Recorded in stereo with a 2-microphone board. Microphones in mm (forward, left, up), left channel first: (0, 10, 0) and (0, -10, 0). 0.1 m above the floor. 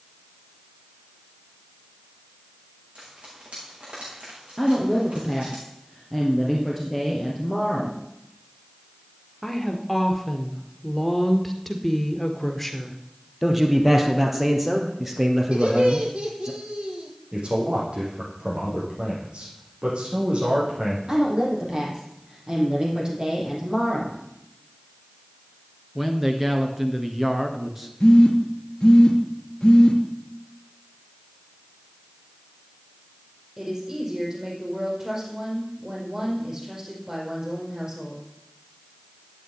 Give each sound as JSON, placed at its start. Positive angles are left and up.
{"t": 3.0, "sound": "frying", "side_deg": -80, "distance_m": 7.5}
{"t": 4.6, "sound": "a woman speaking", "side_deg": -5, "distance_m": 2.5}
{"t": 9.4, "sound": "a woman speaking", "side_deg": 5, "distance_m": 1.8}
{"t": 13.4, "sound": "a man speaking", "side_deg": -10, "distance_m": 2.5}
{"t": 15.5, "sound": "laughter", "side_deg": -70, "distance_m": 3.5}
{"t": 17.3, "sound": "a man speaking", "side_deg": -65, "distance_m": 5.5}
{"t": 21.1, "sound": "a woman speaking", "side_deg": -40, "distance_m": 5.0}
{"t": 25.9, "sound": "a man speaking", "side_deg": -15, "distance_m": 1.7}
{"t": 28.0, "sound": "a phone buzzing", "side_deg": 35, "distance_m": 2.5}
{"t": 33.6, "sound": "a woman speaking", "side_deg": -30, "distance_m": 4.5}